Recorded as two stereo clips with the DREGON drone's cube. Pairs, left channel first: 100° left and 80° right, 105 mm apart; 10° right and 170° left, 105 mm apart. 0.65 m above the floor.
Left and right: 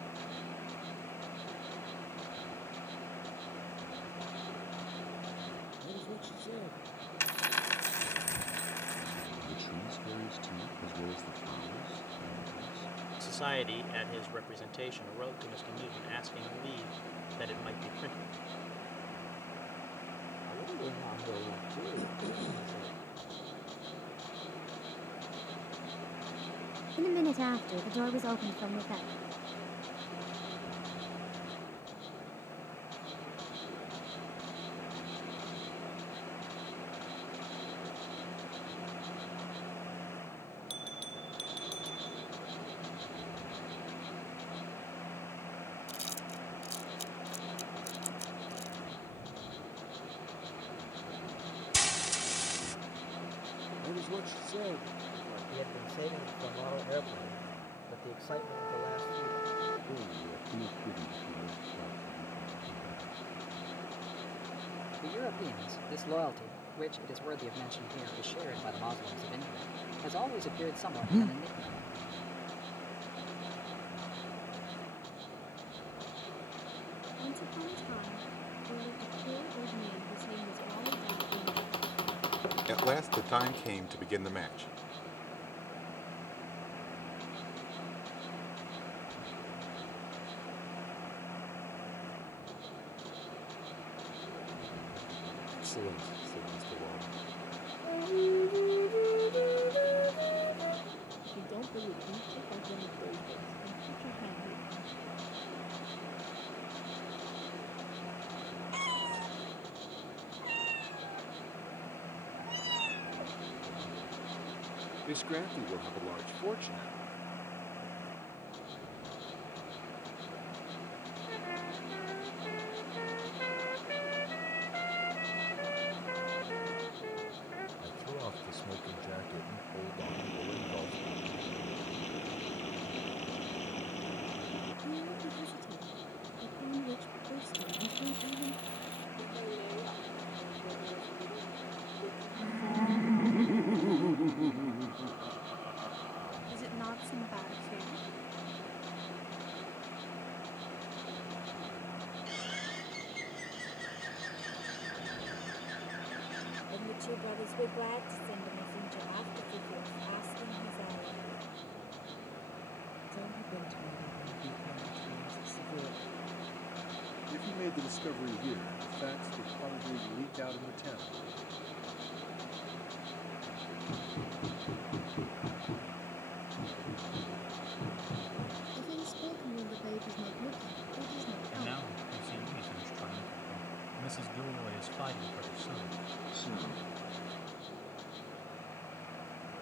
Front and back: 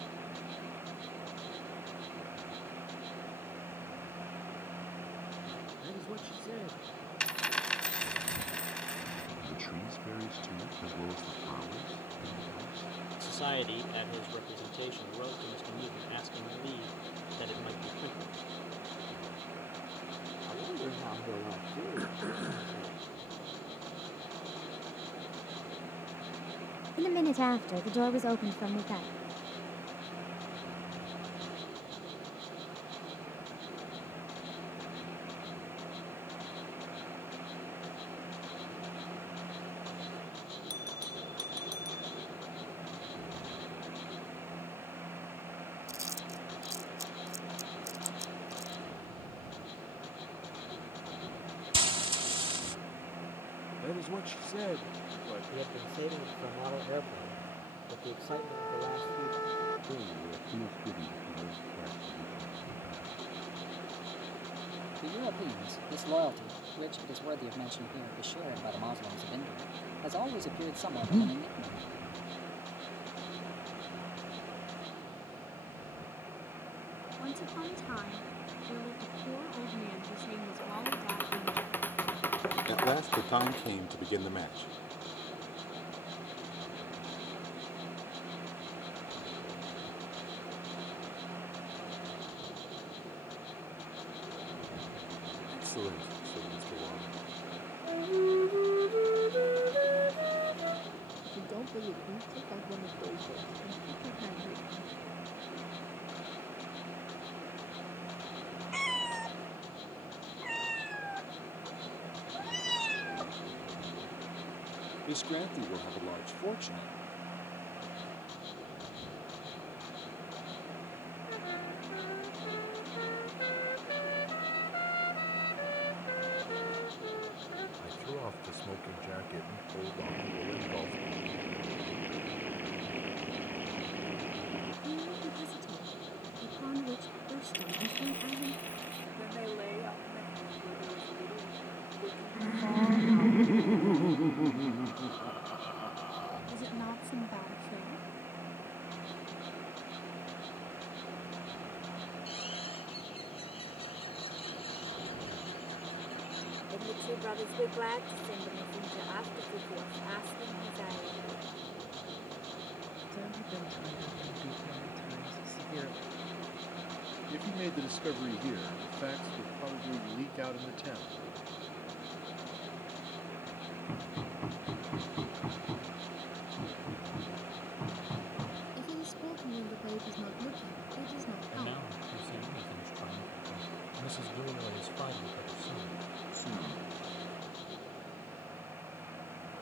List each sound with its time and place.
5.8 s a man speaking: 90° left
7.2 s a dropped coin: 55° left
9.4 s a man speaking: 70° left
13.2 s a man speaking: 15° left
20.5 s a woman speaking: 95° left
22.0 s throat clearing: 95° left
27.0 s a woman speaking: 55° right
40.7 s a bell: 120° left
45.9 s chewing: 110° left
51.7 s frying: 170° right
53.8 s a man speaking: 85° right
55.5 s a man speaking: 140° left
58.3 s a trumpet: 45° left
59.9 s a man speaking: 85° left
65.0 s a man speaking: 175° left
71.0 s breathing: 10° left
77.2 s a woman speaking: 70° left
80.6 s tapping: 60° left
82.7 s a man speaking: 10° left
95.5 s a man speaking: 100° left
97.8 s a flute: 130° left
101.2 s a woman speaking: 105° left
108.7 s a cat meowing: 95° right
115.1 s a man speaking: 10° right
121.3 s a trumpet: 35° left
127.8 s a man speaking: 55° left
130.0 s boiling: 95° left
134.8 s a woman speaking: 110° left
137.5 s a dropped coin: 65° left
139.2 s a woman speaking: 100° left
142.3 s laughter: 70° right
146.5 s a woman speaking: 15° left
152.3 s a bird: 15° left
156.7 s a woman speaking: 95° left
163.1 s a woman speaking: 70° left
167.3 s a man speaking: 110° left
173.9 s hammering: 90° left
178.8 s a woman speaking: 45° left
181.5 s a man speaking: 15° left
186.3 s a man speaking: 60° left